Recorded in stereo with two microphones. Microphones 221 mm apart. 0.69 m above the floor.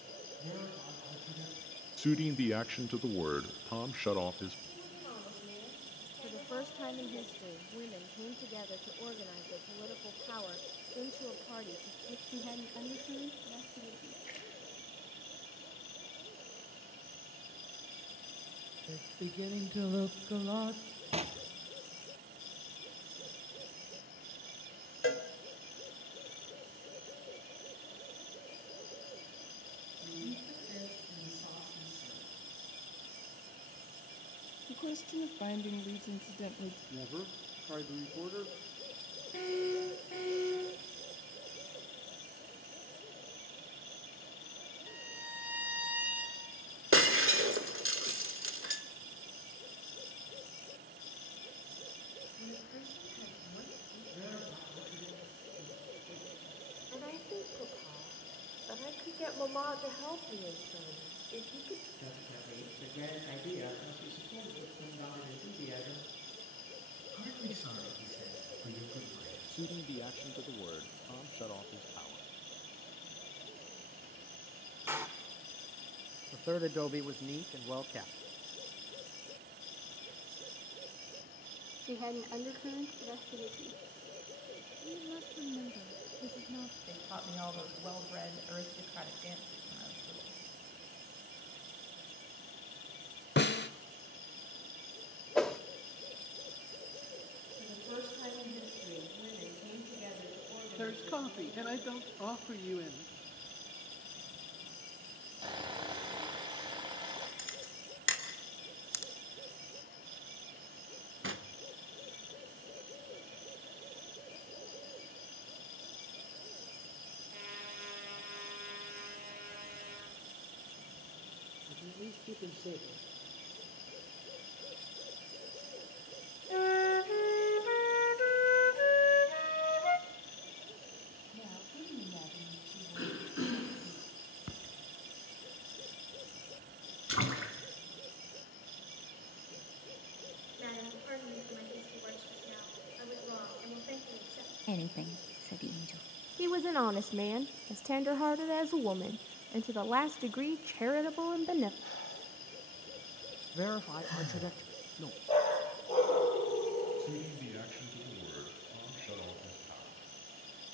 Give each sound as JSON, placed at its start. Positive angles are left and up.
{"t": 0.4, "sound": "a man speaking", "side_deg": -30, "distance_m": 4.5}
{"t": 2.0, "sound": "a man speaking", "side_deg": 0, "distance_m": 0.5}
{"t": 4.7, "sound": "a woman speaking", "side_deg": 25, "distance_m": 4.0}
{"t": 6.2, "sound": "a woman speaking", "side_deg": 15, "distance_m": 0.6}
{"t": 12.3, "sound": "a woman speaking", "side_deg": 0, "distance_m": 1.4}
{"t": 14.2, "sound": "a splash", "side_deg": 40, "distance_m": 4.0}
{"t": 18.9, "sound": "singing", "side_deg": -15, "distance_m": 0.9}
{"t": 21.1, "sound": "knocking", "side_deg": -30, "distance_m": 0.6}
{"t": 25.0, "sound": "a cowbell", "side_deg": 75, "distance_m": 1.3}
{"t": 30.0, "sound": "a woman speaking", "side_deg": -50, "distance_m": 6.0}
{"t": 34.7, "sound": "a woman speaking", "side_deg": 35, "distance_m": 0.9}
{"t": 36.9, "sound": "a man speaking", "side_deg": -10, "distance_m": 1.2}
{"t": 39.3, "sound": "an alarm", "side_deg": 40, "distance_m": 6.0}
{"t": 44.9, "sound": "a violin", "side_deg": -10, "distance_m": 3.0}
{"t": 46.9, "sound": "breaking glass", "side_deg": -70, "distance_m": 1.2}
{"t": 52.4, "sound": "a woman speaking", "side_deg": 75, "distance_m": 3.0}
{"t": 54.1, "sound": "a man speaking", "side_deg": -10, "distance_m": 9.0}
{"t": 56.9, "sound": "a woman speaking", "side_deg": 5, "distance_m": 2.5}
{"t": 62.0, "sound": "a man speaking", "side_deg": 35, "distance_m": 9.0}
{"t": 67.1, "sound": "a man speaking", "side_deg": -70, "distance_m": 7.0}
{"t": 69.5, "sound": "a man speaking", "side_deg": 25, "distance_m": 0.6}
{"t": 74.9, "sound": "a door slam", "side_deg": -10, "distance_m": 1.4}
{"t": 76.3, "sound": "a man speaking", "side_deg": -10, "distance_m": 0.5}
{"t": 81.8, "sound": "a woman speaking", "side_deg": -15, "distance_m": 1.5}
{"t": 84.8, "sound": "a woman speaking", "side_deg": -5, "distance_m": 0.6}
{"t": 86.9, "sound": "a woman speaking", "side_deg": -5, "distance_m": 3.0}
{"t": 93.4, "sound": "a snare drum", "side_deg": 55, "distance_m": 0.9}
{"t": 95.3, "sound": "a whoosh", "side_deg": 0, "distance_m": 0.8}
{"t": 97.6, "sound": "a woman speaking", "side_deg": -40, "distance_m": 6.0}
{"t": 100.8, "sound": "a man speaking", "side_deg": 5, "distance_m": 1.1}
{"t": 105.4, "sound": "sawing", "side_deg": -20, "distance_m": 3.0}
{"t": 107.4, "sound": "a camera shutter", "side_deg": 60, "distance_m": 2.5}
{"t": 108.9, "sound": "a pop", "side_deg": 10, "distance_m": 1.0}
{"t": 111.2, "sound": "knocking", "side_deg": -65, "distance_m": 0.7}
{"t": 117.3, "sound": "a trumpet", "side_deg": -40, "distance_m": 6.0}
{"t": 121.7, "sound": "a man speaking", "side_deg": -25, "distance_m": 1.4}
{"t": 126.5, "sound": "a flute", "side_deg": 40, "distance_m": 0.7}
{"t": 131.3, "sound": "a woman speaking", "side_deg": 20, "distance_m": 4.0}
{"t": 132.9, "sound": "throat clearing", "side_deg": 70, "distance_m": 3.5}
{"t": 134.5, "sound": "a splash", "side_deg": -80, "distance_m": 2.5}
{"t": 140.6, "sound": "a woman speaking", "side_deg": -55, "distance_m": 3.0}
{"t": 144.7, "sound": "a woman speaking", "side_deg": 40, "distance_m": 0.7}
{"t": 146.4, "sound": "a woman speaking", "side_deg": -10, "distance_m": 0.6}
{"t": 151.8, "sound": "breathing", "side_deg": 80, "distance_m": 1.5}
{"t": 153.5, "sound": "a man speaking", "side_deg": 20, "distance_m": 0.6}
{"t": 155.3, "sound": "a dog barking", "side_deg": 30, "distance_m": 7.0}
{"t": 157.0, "sound": "a man speaking", "side_deg": -50, "distance_m": 4.0}